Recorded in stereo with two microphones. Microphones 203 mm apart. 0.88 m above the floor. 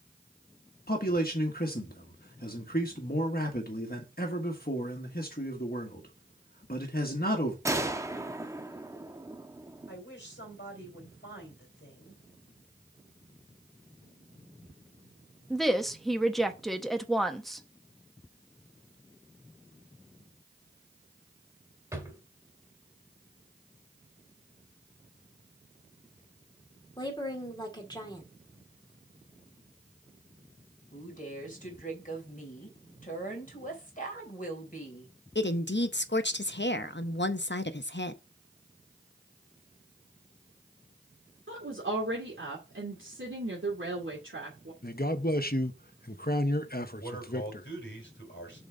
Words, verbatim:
Population in Christendom has increased more rapidly than ever before in the history of the world, but it has not over... I wish somebody would find the thing. This he rejected at once. Laboring like a giant. Who dares to drink of me, turn to a stag will be. It indeed scorched his hair on one side of his head. Hunt was already up and sitting near the railway track. May God bless you and crown your efforts with victory. What are called duties to our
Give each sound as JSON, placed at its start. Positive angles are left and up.
{"t": 0.9, "sound": "a man speaking", "side_deg": 50, "distance_m": 1.4}
{"t": 7.7, "sound": "a gunshot", "side_deg": -15, "distance_m": 0.7}
{"t": 9.9, "sound": "a woman speaking", "side_deg": 60, "distance_m": 4.0}
{"t": 15.5, "sound": "a woman speaking", "side_deg": 0, "distance_m": 0.7}
{"t": 21.9, "sound": "a drawer", "side_deg": -10, "distance_m": 2.0}
{"t": 27.0, "sound": "a woman speaking", "side_deg": 20, "distance_m": 2.0}
{"t": 30.9, "sound": "a woman speaking", "side_deg": 40, "distance_m": 3.5}
{"t": 35.4, "sound": "a woman speaking", "side_deg": 60, "distance_m": 0.7}
{"t": 41.5, "sound": "a woman speaking", "side_deg": -75, "distance_m": 2.0}
{"t": 44.8, "sound": "a man speaking", "side_deg": 50, "distance_m": 0.8}
{"t": 47.0, "sound": "a man speaking", "side_deg": 65, "distance_m": 4.0}